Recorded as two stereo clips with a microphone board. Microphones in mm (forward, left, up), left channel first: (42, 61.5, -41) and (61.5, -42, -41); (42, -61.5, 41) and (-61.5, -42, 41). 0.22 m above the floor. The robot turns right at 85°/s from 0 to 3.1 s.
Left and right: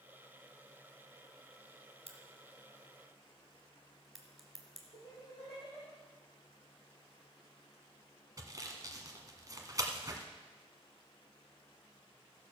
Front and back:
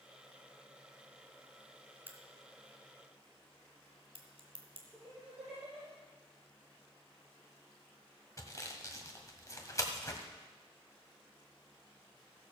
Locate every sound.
2.1 s a crack: 100° left, 2 m; by 4.8 s 175° right, 2 m
4.9 s laughter: 90° left, 7 m
8.4 s sawing: 50° right, 1.5 m